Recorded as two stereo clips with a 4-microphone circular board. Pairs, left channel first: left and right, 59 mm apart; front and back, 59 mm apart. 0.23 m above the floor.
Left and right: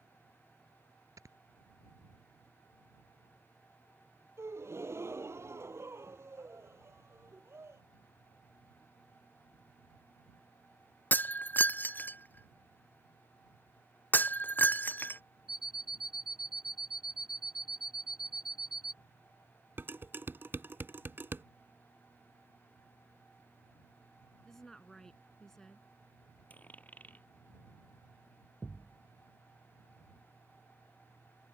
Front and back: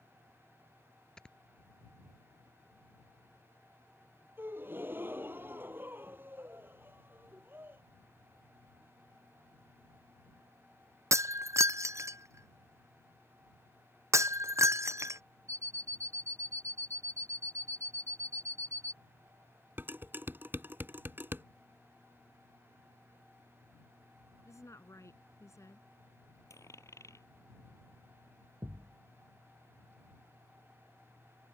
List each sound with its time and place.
1.2 s snoring: 80° right
4.4 s a gasp: 130° right
11.1 s breaking glass: 145° left
15.5 s an alarm clock: 170° right
19.8 s dishes clattering: 135° right
24.4 s a woman speaking: 10° left
26.5 s a dropped coin: 30° left
28.6 s a thud: 170° left